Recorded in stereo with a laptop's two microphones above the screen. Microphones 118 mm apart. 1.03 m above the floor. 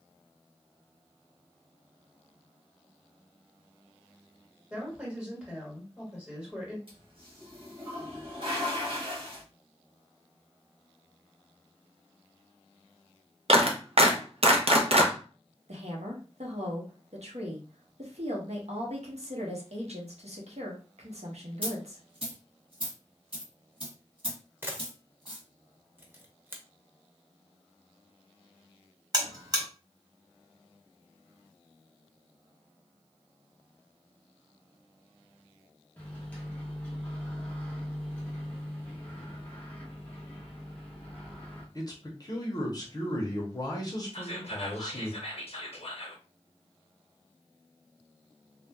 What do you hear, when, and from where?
4.7 s a woman speaking: 10° right (ahead or behind), 1.2 m
6.9 s a toilet flushing: 50° right (ahead or behind), 1.2 m
13.5 s a clap: 55° right (ahead or behind), 0.6 m
15.7 s a woman speaking: 65° right (ahead or behind), 0.9 m
21.6 s a dropped coin: 50° right (ahead or behind), 1.4 m
24.6 s a camera shutter: 20° right (ahead or behind), 0.7 m
29.1 s a buzzer: 35° right (ahead or behind), 1.4 m
36.0 s a microwave: 15° left (ahead or behind), 0.7 m
41.8 s a man speaking: 35° left (ahead or behind), 0.9 m
44.1 s whispering: 55° left (ahead or behind), 0.7 m